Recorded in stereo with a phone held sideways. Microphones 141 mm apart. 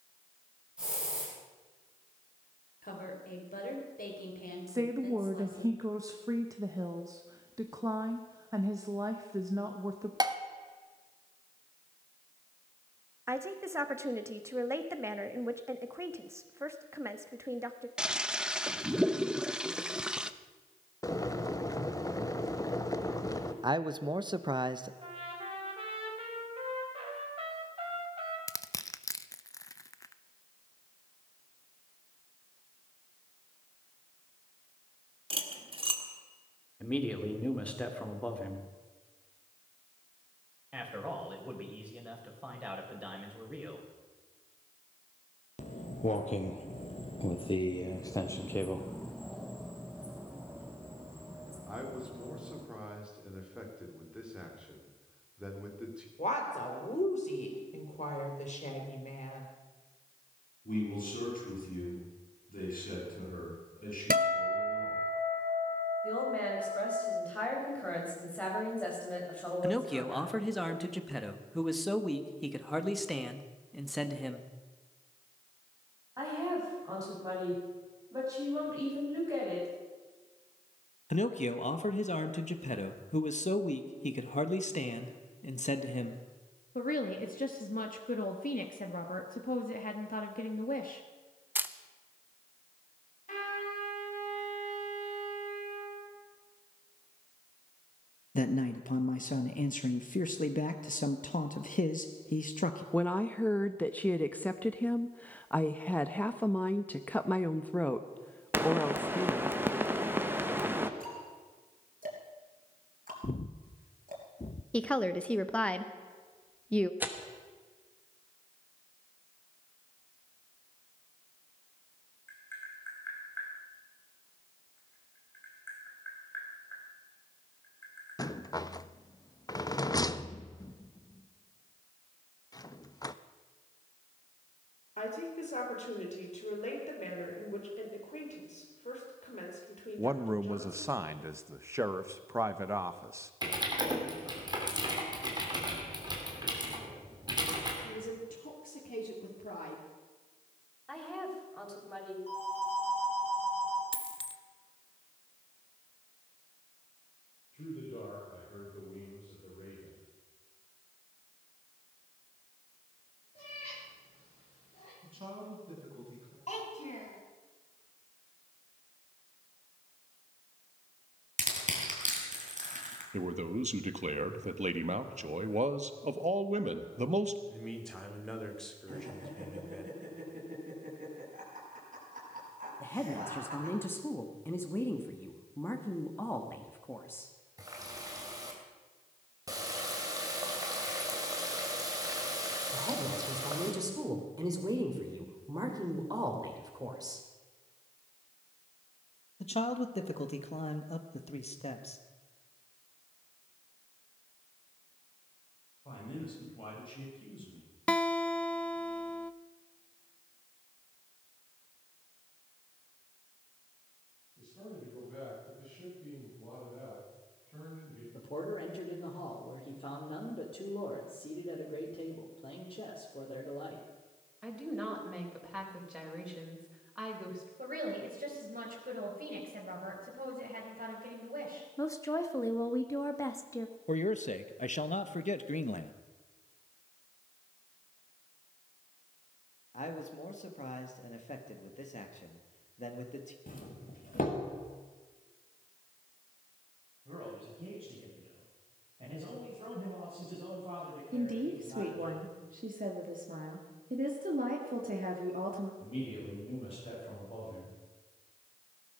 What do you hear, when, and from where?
0.8 s a hiss: 5° right (ahead or behind), 7 m
2.8 s a woman speaking: 80° left, 3.5 m
4.7 s a woman speaking: 20° right (ahead or behind), 1.1 m
10.2 s dishes clattering: 30° right (ahead or behind), 1.0 m
13.3 s a woman speaking: 20° right (ahead or behind), 1.2 m
18.0 s a toilet flushing: 5° right (ahead or behind), 0.6 m
21.0 s boiling: 25° left (ahead or behind), 0.8 m
23.6 s a man speaking: 30° right (ahead or behind), 0.7 m
25.0 s a trumpet: 40° right (ahead or behind), 3 m
28.5 s crushing: 25° left (ahead or behind), 0.5 m
35.3 s cutlery clinking: 40° right (ahead or behind), 1.5 m
36.8 s a man speaking: 10° left (ahead or behind), 2 m
40.7 s a man speaking: 10° right (ahead or behind), 3.5 m
45.6 s footsteps: 55° left (ahead or behind), 1.7 m; by 52.7 s 25° right (ahead or behind), 3 m
51.7 s a man speaking: 5° right (ahead or behind), 3 m
56.2 s a woman speaking: 55° left (ahead or behind), 3.5 m
60.6 s a man speaking: 75° left (ahead or behind), 7 m
64.1 s a guitar: 85° right, 1.9 m
66.0 s a woman speaking: 10° left (ahead or behind), 5.5 m
69.6 s a man speaking: centre (ahead or behind), 1.4 m
76.2 s a woman speaking: 20° right (ahead or behind), 7.5 m
81.1 s a man speaking: 55° left (ahead or behind), 1.2 m
86.8 s a woman speaking: 75° left (ahead or behind), 1.3 m
91.5 s a camera shutter: 15° right (ahead or behind), 0.7 m
93.3 s a trumpet: 60° left (ahead or behind), 7.5 m
98.3 s a man speaking: 65° left (ahead or behind), 0.8 m
102.9 s a woman speaking: 10° left (ahead or behind), 0.6 m
108.5 s a pop: 15° right (ahead or behind), 1.0 m
111.0 s ticking: 75° right (ahead or behind), 3.5 m
113.2 s breathing: 55° left (ahead or behind), 0.6 m
114.7 s a woman speaking: 10° left (ahead or behind), 0.8 m
117.0 s tearing paper: 15° right (ahead or behind), 1.2 m
122.3 s tapping: 15° left (ahead or behind), 5 m
128.2 s a rattle: 25° left (ahead or behind), 0.5 m
135.0 s a woman speaking: 55° left (ahead or behind), 4 m
140.0 s a man speaking: 20° right (ahead or behind), 0.8 m
143.4 s typing on a keyboard: 30° right (ahead or behind), 3 m
147.8 s a woman speaking: 70° left (ahead or behind), 2.5 m
150.9 s a woman speaking: centre (ahead or behind), 4 m
152.3 s a phone ringing: 45° left (ahead or behind), 6 m
153.9 s a dropped coin: 35° left (ahead or behind), 0.9 m
157.5 s a man speaking: 50° left (ahead or behind), 4 m
163.3 s a cat meowing: 45° left (ahead or behind), 9.5 m
165.0 s a man speaking: 40° right (ahead or behind), 7.5 m
166.5 s a child speaking: 50° left (ahead or behind), 4 m
171.4 s crushing: 55° right (ahead or behind), 3 m
173.1 s a man speaking: 55° right (ahead or behind), 1.0 m
177.5 s a man speaking: 5° left (ahead or behind), 2.5 m
178.9 s laughter: 60° right (ahead or behind), 6.5 m
182.8 s a woman speaking: 15° left (ahead or behind), 1.4 m
187.6 s a running tap: 25° right (ahead or behind), 2.5 m
192.7 s a woman speaking: 25° right (ahead or behind), 2.5 m
199.4 s a man speaking: 45° left (ahead or behind), 1.3 m
205.8 s a man speaking: 35° left (ahead or behind), 5.5 m
207.9 s a guitar: 10° left (ahead or behind), 0.7 m
214.4 s a man speaking: 5° left (ahead or behind), 8.5 m
218.1 s a man speaking: 40° left (ahead or behind), 2 m
224.4 s a woman speaking: 5° right (ahead or behind), 4 m
227.6 s a woman speaking: 80° right, 4 m
231.8 s a woman speaking: 20° left (ahead or behind), 1.4 m
233.9 s a man speaking: 55° left (ahead or behind), 0.8 m
239.7 s a man speaking: 60° left (ahead or behind), 1.8 m
243.5 s a doorbell: 70° left (ahead or behind), 2 m
247.1 s a man speaking: 40° right (ahead or behind), 5.5 m
251.1 s a woman speaking: 75° right (ahead or behind), 1.9 m
255.8 s a man speaking: 45° left (ahead or behind), 7 m